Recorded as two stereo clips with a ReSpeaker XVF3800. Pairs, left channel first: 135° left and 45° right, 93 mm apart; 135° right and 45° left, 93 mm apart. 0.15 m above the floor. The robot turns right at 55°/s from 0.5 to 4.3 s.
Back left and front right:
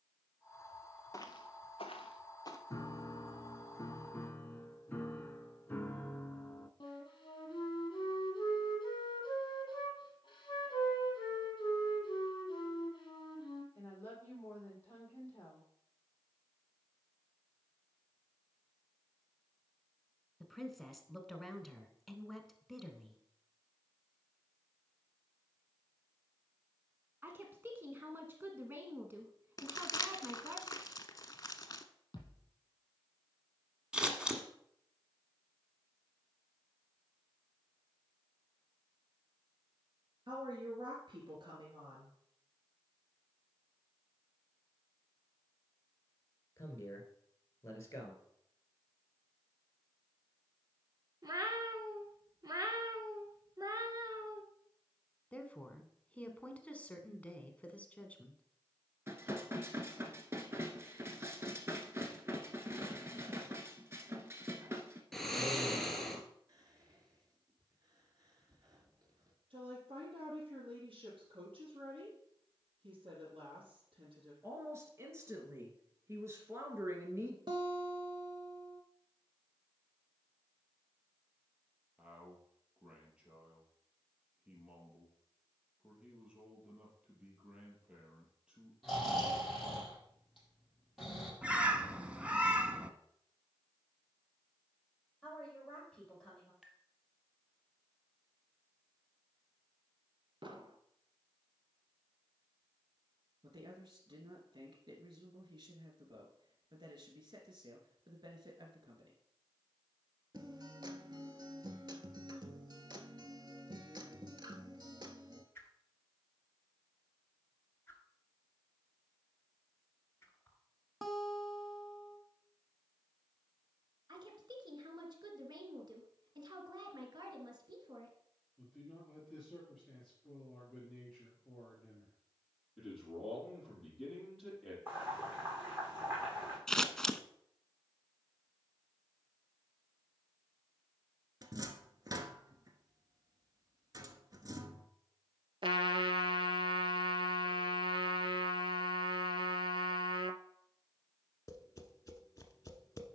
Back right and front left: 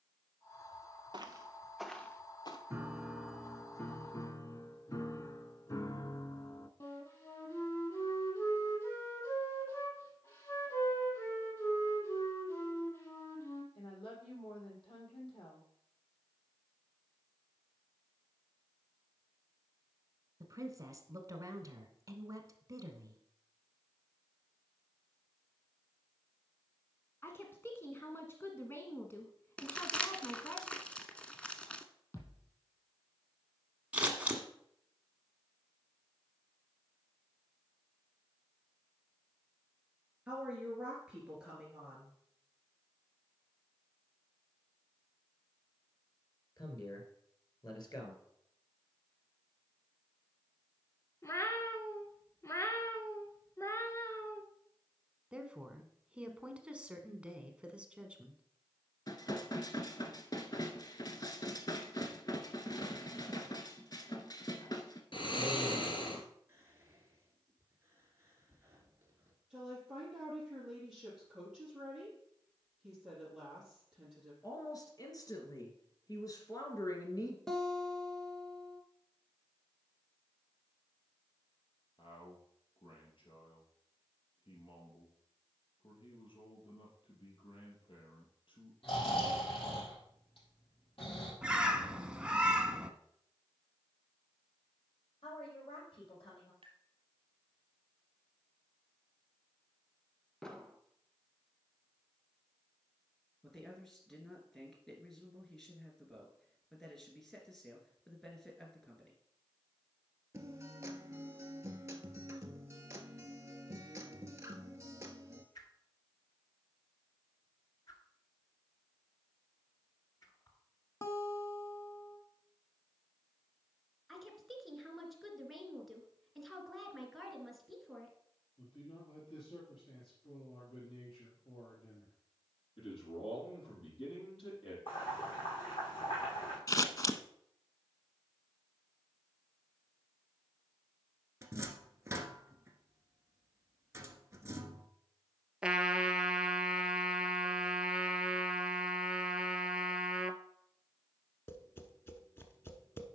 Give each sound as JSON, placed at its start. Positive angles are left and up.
{"t": 1.1, "sound": "footsteps", "azimuth_deg": 80, "distance_m": 1.1}
{"t": 2.7, "sound": "a piano", "azimuth_deg": 105, "distance_m": 0.6}
{"t": 6.8, "sound": "a flute", "azimuth_deg": 170, "distance_m": 2.0}
{"t": 13.8, "sound": "a woman speaking", "azimuth_deg": -160, "distance_m": 5.0}
{"t": 20.4, "sound": "a woman speaking", "azimuth_deg": 45, "distance_m": 1.3}
{"t": 27.2, "sound": "a woman speaking", "azimuth_deg": -90, "distance_m": 1.2}
{"t": 29.6, "sound": "crumpling", "azimuth_deg": 155, "distance_m": 0.8}
{"t": 32.1, "sound": "a thud", "azimuth_deg": 175, "distance_m": 2.5}
{"t": 33.9, "sound": "scissors", "azimuth_deg": 10, "distance_m": 1.4}
{"t": 40.3, "sound": "a woman speaking", "azimuth_deg": -35, "distance_m": 2.5}
{"t": 46.6, "sound": "a man speaking", "azimuth_deg": -170, "distance_m": 3.0}
{"t": 51.2, "sound": "a cat meowing", "azimuth_deg": -85, "distance_m": 1.1}
{"t": 55.3, "sound": "a woman speaking", "azimuth_deg": 95, "distance_m": 1.1}
{"t": 59.1, "sound": "dishes clattering", "azimuth_deg": -100, "distance_m": 1.3}
{"t": 65.1, "sound": "snoring", "azimuth_deg": -140, "distance_m": 1.8}
{"t": 66.5, "sound": "whispering", "azimuth_deg": -10, "distance_m": 2.5}
{"t": 69.5, "sound": "a woman speaking", "azimuth_deg": -35, "distance_m": 5.0}
{"t": 74.4, "sound": "a woman speaking", "azimuth_deg": -100, "distance_m": 2.5}
{"t": 77.5, "sound": "a guitar", "azimuth_deg": -50, "distance_m": 1.3}
{"t": 82.0, "sound": "a man speaking", "azimuth_deg": -125, "distance_m": 3.0}
{"t": 88.8, "sound": "snoring", "azimuth_deg": -135, "distance_m": 6.0}
{"t": 91.4, "sound": "a bird", "azimuth_deg": -10, "distance_m": 0.7}
{"t": 95.2, "sound": "a woman speaking", "azimuth_deg": -145, "distance_m": 6.0}
{"t": 96.6, "sound": "tapping", "azimuth_deg": 40, "distance_m": 1.3}
{"t": 100.4, "sound": "an explosion", "azimuth_deg": -55, "distance_m": 1.1}
{"t": 103.4, "sound": "a man speaking", "azimuth_deg": -50, "distance_m": 1.9}
{"t": 110.3, "sound": "a guitar", "azimuth_deg": -10, "distance_m": 1.0}
{"t": 115.5, "sound": "a whoosh", "azimuth_deg": -170, "distance_m": 1.5}
{"t": 121.0, "sound": "a guitar", "azimuth_deg": -135, "distance_m": 1.0}
{"t": 124.1, "sound": "a woman speaking", "azimuth_deg": -45, "distance_m": 2.5}
{"t": 128.6, "sound": "a man speaking", "azimuth_deg": -145, "distance_m": 3.5}
{"t": 132.8, "sound": "a man speaking", "azimuth_deg": -135, "distance_m": 6.0}
{"t": 134.9, "sound": "boiling", "azimuth_deg": -115, "distance_m": 4.5}
{"t": 136.7, "sound": "scissors", "azimuth_deg": -145, "distance_m": 0.6}
{"t": 141.4, "sound": "a cupboard door", "azimuth_deg": -10, "distance_m": 1.0}
{"t": 145.6, "sound": "a trumpet", "azimuth_deg": -35, "distance_m": 0.6}
{"t": 151.5, "sound": "tapping", "azimuth_deg": 170, "distance_m": 0.9}